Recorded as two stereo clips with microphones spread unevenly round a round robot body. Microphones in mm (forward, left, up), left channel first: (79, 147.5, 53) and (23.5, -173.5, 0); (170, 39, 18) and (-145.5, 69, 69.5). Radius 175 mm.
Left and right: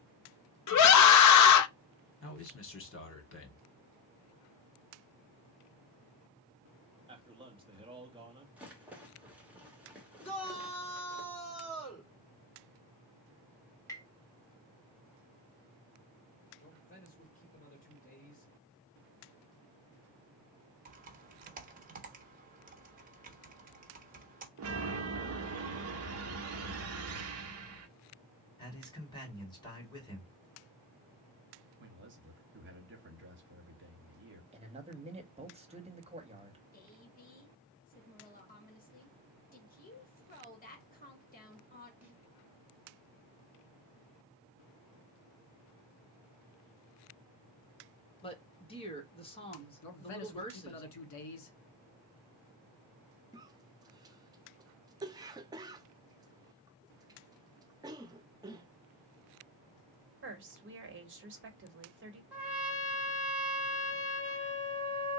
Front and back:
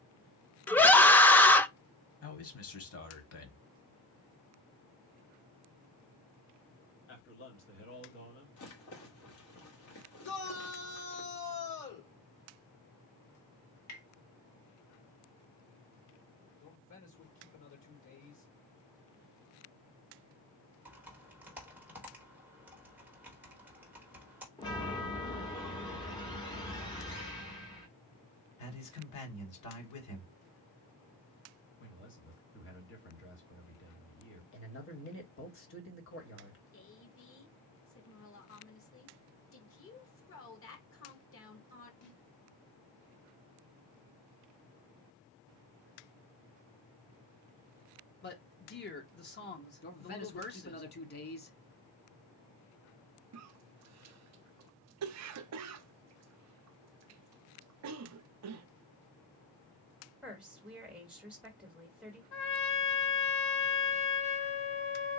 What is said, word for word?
How is Mister Stoddard then? After lunch, they had all gone up. Goal! Hope Venice will keep another two days. And his companions died with him. Queen Elizabeth, who had a different dress for every day of the year. In another minute, both stood in the courtyard. Davy, said Marilla ominously, did you throw that conch down on... But, dear, the songs, the Venice will keep another two days. First, we are aged respectively thirty...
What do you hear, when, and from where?
0.7 s a scream: 65° left, 0.6 m
2.2 s a man speaking: 30° left, 1.8 m
7.1 s a man speaking: 35° right, 1.6 m
8.6 s a rattle: 20° right, 1.5 m
10.2 s a shout: 5° left, 2.5 m
13.9 s tapping: 5° right, 2.0 m
16.6 s a man speaking: 15° left, 2.0 m
20.9 s typing on a keyboard: 90° right, 1.1 m
24.6 s a chime: 75° right, 1.0 m
28.6 s a man speaking: straight ahead, 3 m
31.8 s a man speaking: 50° right, 1.3 m
34.5 s a man speaking: 35° right, 1.6 m
36.7 s a woman speaking: 15° left, 1.6 m
42.0 s a snare drum: 20° right, 1.7 m
48.2 s a man speaking: 5° left, 1.5 m
49.8 s a man speaking: 45° left, 1.3 m
53.3 s a cough: 165° right, 0.5 m
60.2 s a woman speaking: 90° right, 1.4 m
62.3 s a trumpet: 10° right, 1.8 m